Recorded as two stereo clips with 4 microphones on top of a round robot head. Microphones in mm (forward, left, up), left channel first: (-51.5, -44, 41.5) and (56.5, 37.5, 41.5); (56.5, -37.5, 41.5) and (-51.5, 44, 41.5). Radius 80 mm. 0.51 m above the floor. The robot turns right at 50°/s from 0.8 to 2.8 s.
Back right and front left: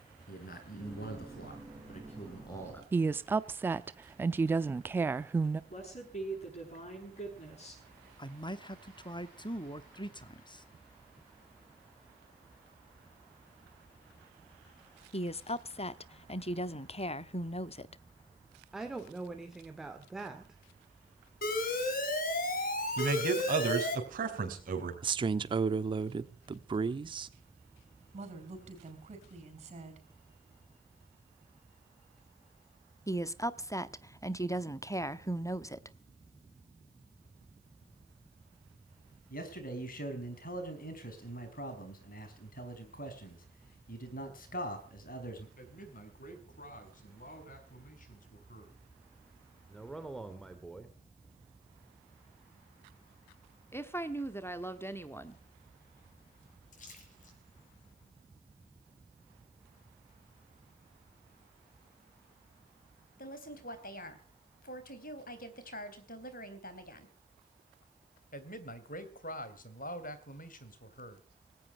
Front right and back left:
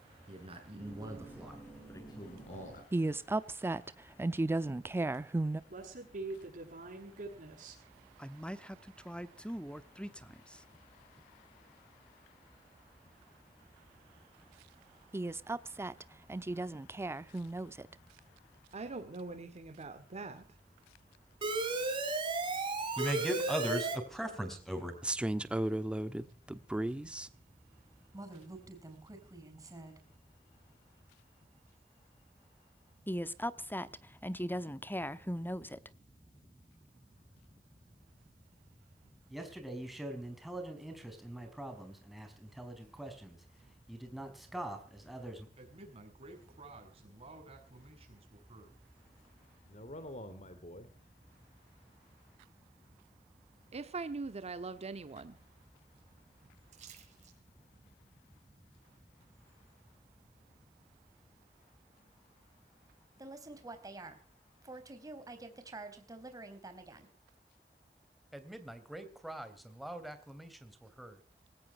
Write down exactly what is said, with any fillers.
He had not eaten one of the flock, but had killed them all. He is upset, and he doesn't care who knows. Blessed be the divine goodness. I might have to try two or three times. He is upset, and he doesn't care who knows it. I don't know anything about that. You may give others a preference over. A strange odor loaded the breeze. Mother looked at them quickly and said, he is upset, and he doesn't care who knows it. Yesterday you showed an intelligent interest in my problems and asked intelligent questions. You did not scoff as others. At midnight, great cries and loud acclamations were heard. Now run along, my boy. If I knew that I loved anyone. Then listen to what they are, for to you I give the charge of delivering them again. At midnight, great cries and loud acclamations were heard.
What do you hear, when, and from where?
0.3 s a man speaking: 165° right, 6 m; by 2.8 s 65° right, 6 m
2.9 s a woman speaking: 90° left, 0.7 m
5.7 s a woman speaking: 175° left, 7.5 m
8.2 s a man speaking: 115° right, 0.8 m
15.1 s a woman speaking: 150° right, 0.9 m
18.7 s a woman speaking: 125° left, 1.9 m
21.4 s an alarm: 160° right, 4 m
23.0 s a man speaking: 50° left, 4.5 m
25.0 s a man speaking: 65° left, 1.3 m
28.1 s a woman speaking: 75° left, 5 m
33.1 s a woman speaking: 100° right, 1.0 m
39.3 s a man speaking: 130° right, 5 m
45.6 s a man speaking: 170° right, 6.5 m
49.7 s a man speaking: 60° right, 2 m
53.7 s a woman speaking: 150° left, 1.2 m
56.7 s a splash: 175° right, 6.5 m
63.2 s a woman speaking: 150° right, 3.5 m
68.3 s a man speaking: 125° right, 3 m